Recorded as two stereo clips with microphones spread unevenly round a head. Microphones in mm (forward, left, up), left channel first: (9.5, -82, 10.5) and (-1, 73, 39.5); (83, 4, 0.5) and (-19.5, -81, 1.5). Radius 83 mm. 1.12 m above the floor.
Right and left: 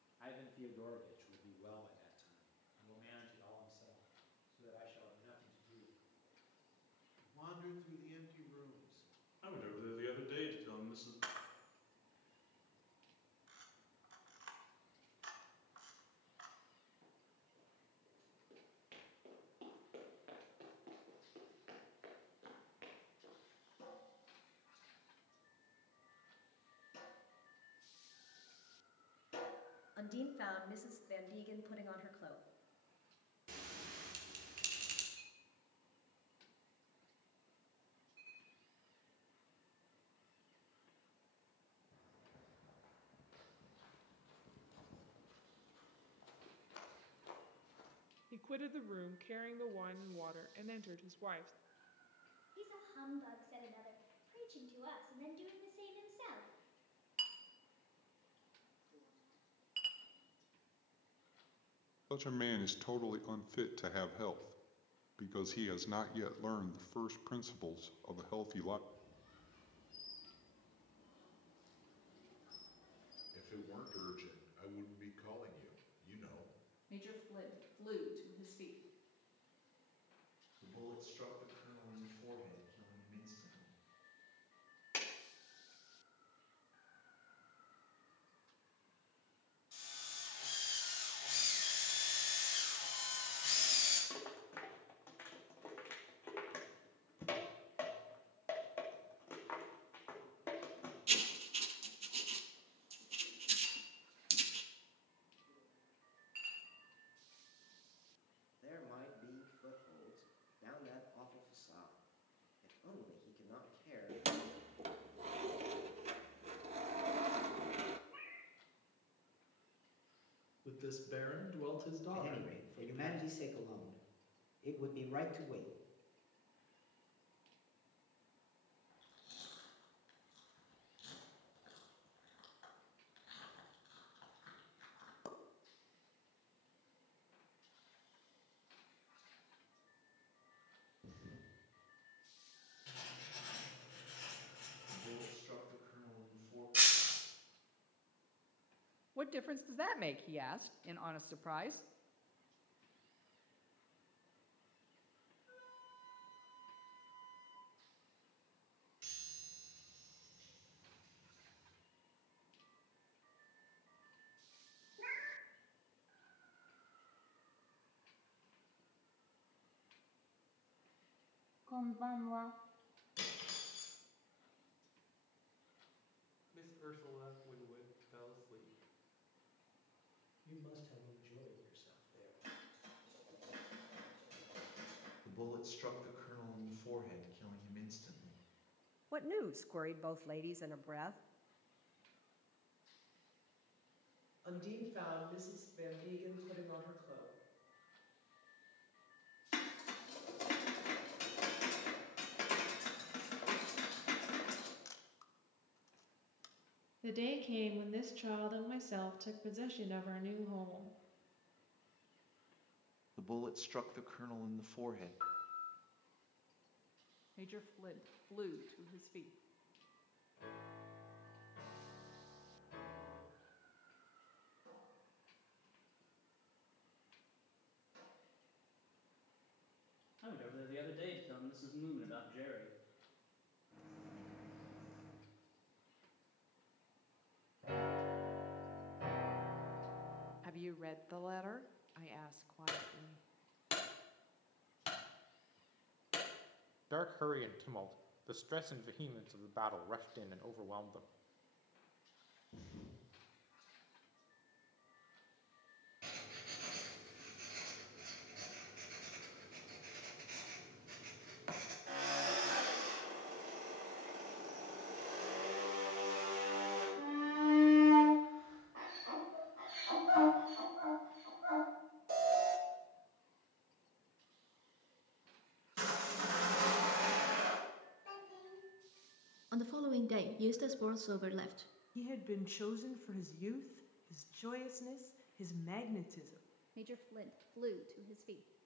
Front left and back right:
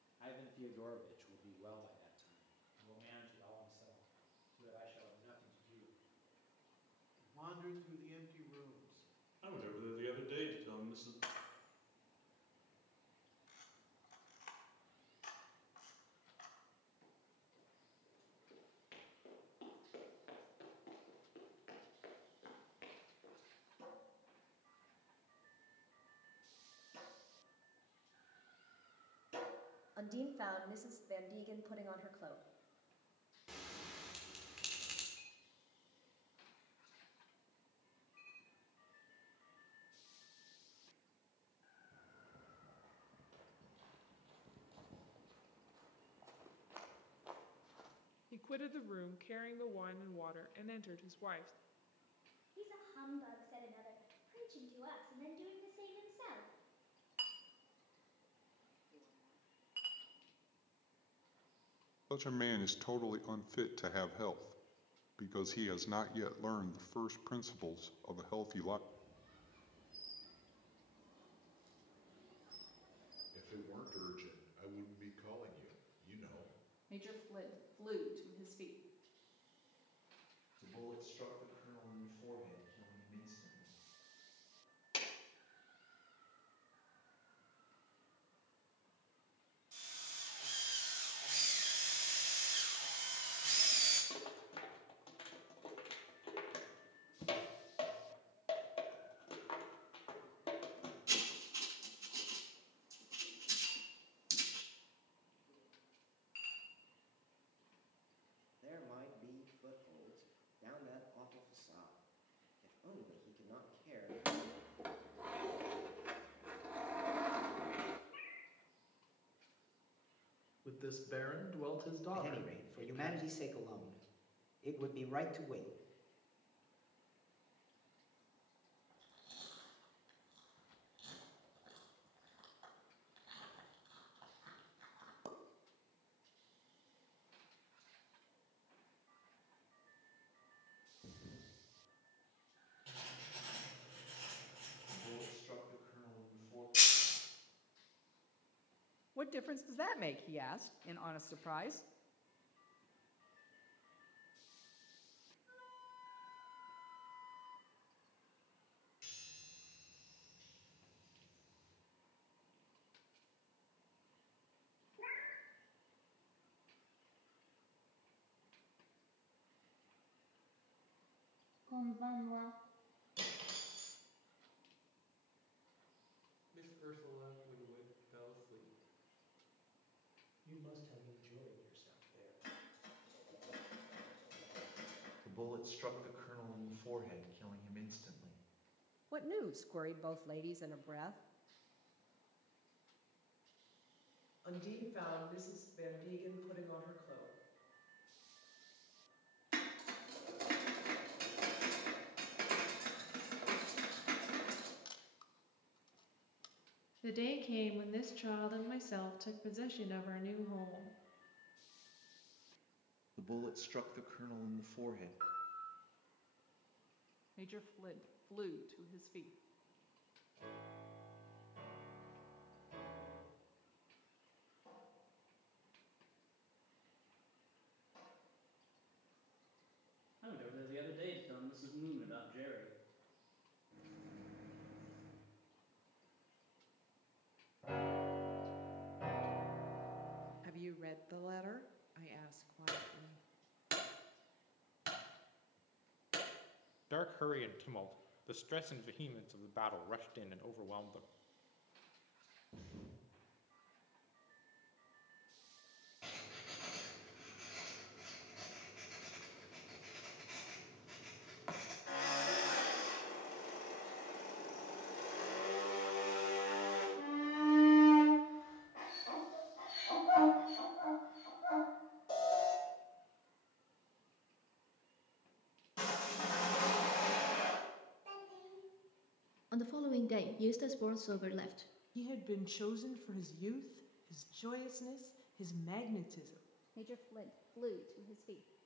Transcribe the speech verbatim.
Ivan Fyodorovich will be well by that time, and will manage it all himself, so that I shall have nothing to do. Wander through the empty rooms. I went over there the other day to tell Missus Undine found Missus Van Degen putting on her cloak. He quitted the room, carrying the wine and water, and entered his wife's. He's a humbug, said another, preaching to us and then doing the same himself. Such a man is totally unfit to have health, because he has not yet learned the first principles of a healthy life. If it weren't urgent, I wouldn't be calling you, you know. Major Flynn flew to his feet. The bullet struck the colonel in the forehead, killing him instantly. There might be footholds down that awful facade. If only he could not carry... With this baron dwelt his daughter. At any rate, for humanity's sake alone, it would be right to wait. What difference does that make? He asked, in honest surprise. Konbanwa. Miss Ursula Winwood fell asleep. You must have enjoyed yourself there. The bullet struck the colonel in the forehead, killing him instantly. What news? Queried both ladies in a breath. Undine found Missus Van Degen putting on her cloak. The day came when this child and myself took possession of our new home. The bullet struck the colonel in the forehead. Major Flint flew to his feet. I went over there the other day to tell Missus Moon about Jerry. Have you read the letter? I asked quietly. Dark hurry and tumult, the stress and vehemence of the battle rushed in and overwhelmed them. On the following day, Eustace Borlsover left. He had been chosen for his youth, his joyousness, his magnetism. Major Flint flew to his feet.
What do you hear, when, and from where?
0.2 s a man speaking: straight ahead, 1.9 m; by 5.9 s 120° right, 8 m
7.2 s a man speaking: 65° right, 4 m
9.4 s a man speaking: 110° right, 4 m
11.2 s a camera shutter: 85° left, 1.7 m
17.0 s running footsteps: 55° left, 8.5 m; by 23.7 s 75° left, 4.5 m
23.8 s a cupboard door: 125° right, 8 m
30.0 s a woman speaking: 80° right, 2 m
33.5 s a bell: 130° left, 1.9 m
35.2 s a clink: 90° left, 8.5 m
41.9 s footsteps: 135° right, 3 m; by 48.0 s 55° right, 2.5 m
48.3 s a woman speaking: 50° left, 0.5 m
52.6 s a woman speaking: 150° left, 3 m
57.2 s a clink: 140° left, 1.0 m
62.1 s a man speaking: 25° right, 0.8 m
68.9 s a squeak: 90° right, 5.5 m
73.3 s a man speaking: 115° right, 3 m
76.9 s a woman speaking: 60° right, 2.5 m
80.6 s a man speaking: 95° left, 6.5 m
84.9 s a clap: 10° right, 3 m
89.7 s a drill: 120° right, 8 m
94.1 s a rattle: 10° right, 1.9 m
101.1 s writing: 145° left, 0.9 m
103.6 s a clink: 70° left, 5.5 m
108.6 s a man speaking: 115° right, 2.0 m
114.1 s keys jangling: 140° left, 0.6 m
118.1 s a cat meowing: 20° left, 1.9 m
120.7 s a man speaking: 40° right, 3 m
122.1 s a man speaking: 45° right, 3 m
128.9 s chewing: 90° right, 4.5 m
135.2 s a pop: 125° right, 1.4 m
141.0 s a thud: 85° left, 4.5 m
142.9 s writing: 100° right, 4 m
144.9 s a man speaking: 95° left, 7 m
146.7 s breaking glass: 20° left, 2 m
149.2 s a woman speaking: 5° left, 0.6 m
155.5 s a flute: 65° right, 7 m
159.0 s a chime: 80° left, 5 m
165.0 s a cat meowing: 80° left, 0.9 m
171.7 s a woman speaking: straight behind, 0.9 m
173.2 s cutlery clinking: 90° right, 3 m
176.5 s a man speaking: 165° right, 4 m
180.4 s a man speaking: 115° right, 6.5 m
182.4 s dishes clattering: 45° left, 4 m
185.2 s a man speaking: 65° right, 4 m
189.1 s a woman speaking: 175° left, 0.5 m
194.4 s a woman speaking: 60° left, 5 m
199.5 s dishes clattering: 130° right, 1.9 m
204.8 s a camera shutter: 15° right, 1.0 m
207.0 s a woman speaking: 45° left, 1.4 m
213.2 s a man speaking: straight behind, 0.9 m
215.2 s a piano: 140° right, 2.5 m
217.4 s a woman speaking: 35° right, 0.7 m
220.4 s a piano: 115° right, 2.5 m
224.7 s a cupboard door: 105° left, 6.5 m
230.2 s a man speaking: 130° right, 2.5 m
233.7 s a microwave: straight behind, 1.3 m
237.6 s a piano: 125° left, 3.5 m
240.4 s a woman speaking: straight behind, 0.6 m
242.7 s a clunk: 140° right, 3 m
246.9 s a man speaking: 25° left, 0.7 m
252.5 s a thud: 90° right, 5 m
256.0 s writing: 130° left, 2 m
261.9 s a drill: 60° left, 8.5 m
267.0 s a shout: 90° left, 4 m
272.1 s an alarm: 90° left, 1.8 m
275.8 s sawing: 105° left, 6.5 m
278.1 s a child speaking: 100° right, 4.5 m
279.5 s a woman speaking: 75° left, 0.8 m
281.9 s a woman speaking: 15° right, 1.4 m
286.8 s a woman speaking: 105° left, 0.5 m